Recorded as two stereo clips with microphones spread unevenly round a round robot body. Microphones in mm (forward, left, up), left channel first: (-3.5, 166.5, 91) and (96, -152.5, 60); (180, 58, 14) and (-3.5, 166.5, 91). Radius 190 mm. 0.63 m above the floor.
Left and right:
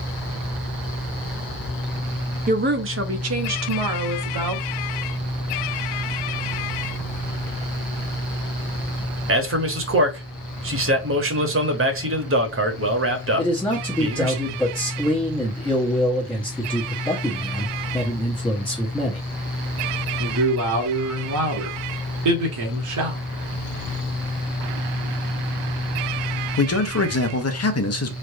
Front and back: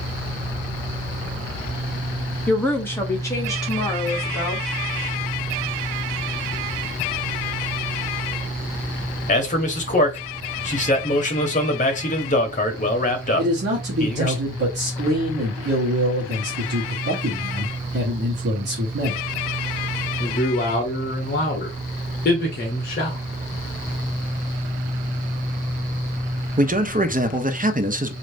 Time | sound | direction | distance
2.5 | a woman speaking | 50° right | 0.7 m
9.3 | a man speaking | 40° right | 1.2 m
13.4 | a man speaking | 160° right | 1.1 m
20.2 | a man speaking | 50° right | 1.1 m
26.6 | a man speaking | 85° left | 0.8 m